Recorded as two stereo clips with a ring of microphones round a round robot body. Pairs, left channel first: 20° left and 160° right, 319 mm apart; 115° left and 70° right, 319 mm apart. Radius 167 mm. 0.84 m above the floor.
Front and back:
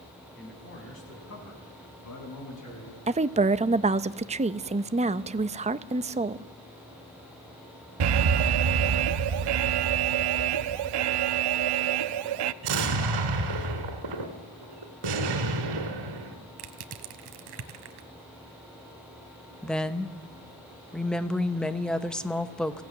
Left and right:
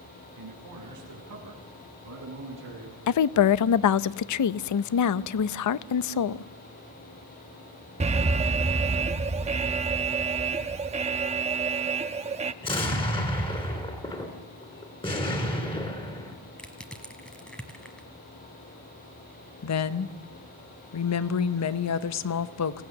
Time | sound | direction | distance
0.4 | a man speaking | 35° right | 6.5 m
3.1 | a woman speaking | 135° left | 0.6 m
8.0 | an alarm | 140° right | 0.7 m
12.6 | an explosion | 170° right | 3 m
16.6 | crushing | 160° right | 1.3 m
19.6 | a woman speaking | 110° left | 0.9 m